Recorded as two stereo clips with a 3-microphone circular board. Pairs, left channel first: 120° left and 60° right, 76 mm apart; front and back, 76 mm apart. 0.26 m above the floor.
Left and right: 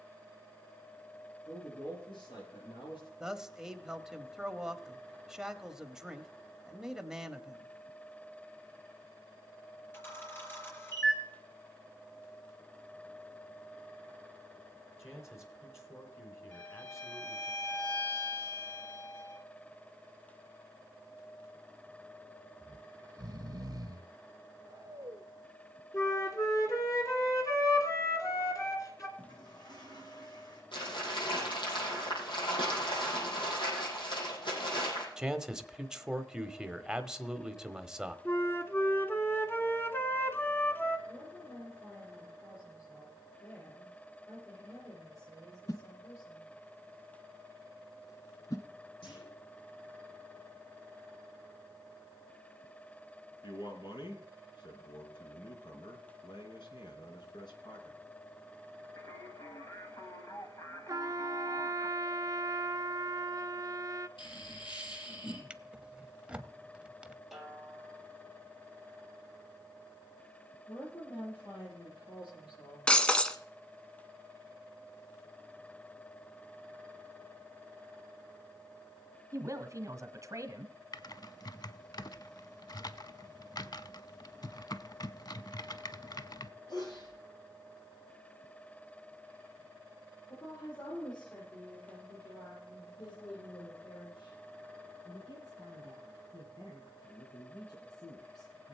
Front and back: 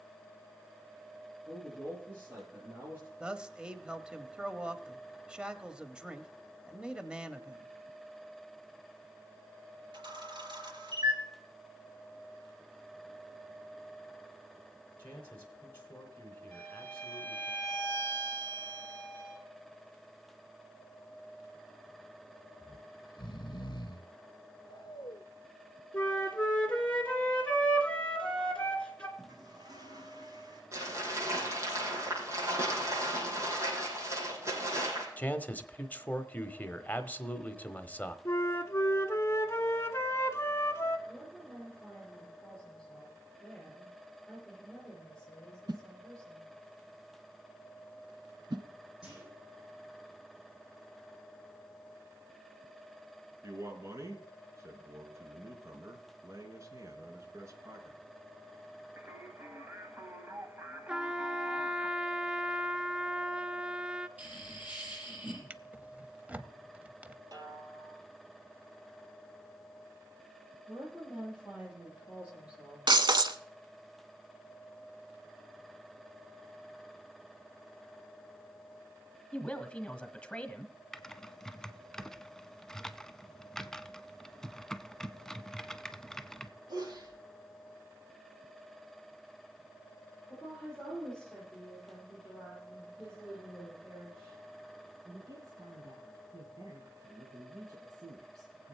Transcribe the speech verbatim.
Thus, Abe helped him throw off the shackles of drink and made a man of him. Chance has pitchforked you here, absolutely. Chance has pitchforked you here, absolutely to my side. You want money? Said Borg to the newcomer, laying his hand on his breast pocket. Whoever one finally calls himself. He will if he knows I've betrayed him. Papa has always spent the year down Gujarat and visited in the parish. When he gets found out, he had better not come looking you to the seniors.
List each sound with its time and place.
1.5 s a man speaking: 115° left, 5.5 m
3.2 s a man speaking: 125° right, 1.0 m
9.9 s a camera shutter: straight behind, 4 m
15.0 s a man speaking: 65° left, 2.5 m
16.5 s a violin: 70° left, 8 m
22.6 s snoring: 20° right, 0.6 m
25.9 s a flute: 75° left, 2.5 m
29.2 s a toilet flushing: 145° left, 4.5 m
30.7 s crumpling: 130° left, 6.5 m
35.2 s a man speaking: 5° left, 0.9 m
38.2 s a flute: 55° left, 0.9 m
41.1 s a woman speaking: 80° left, 5.5 m
45.7 s a whoosh: 160° left, 0.9 m
49.0 s a clunk: 105° left, 9 m
53.4 s a man speaking: 135° left, 3 m
59.0 s singing: 135° left, 1.4 m
60.9 s a trumpet: 100° right, 0.5 m
64.2 s laughter: 110° left, 7.5 m
65.5 s a drawer: 125° right, 0.7 m
67.3 s a snare drum: 145° right, 2.5 m
70.7 s a woman speaking: 105° left, 7.5 m
72.9 s breaking glass: 165° right, 1.0 m
79.3 s a woman speaking: 70° right, 1.3 m
80.9 s typing on a keyboard: 85° left, 0.5 m
86.7 s a sneeze: 145° left, 7 m
90.3 s a woman speaking: 85° left, 8.5 m
95.0 s a woman speaking: 140° left, 2.5 m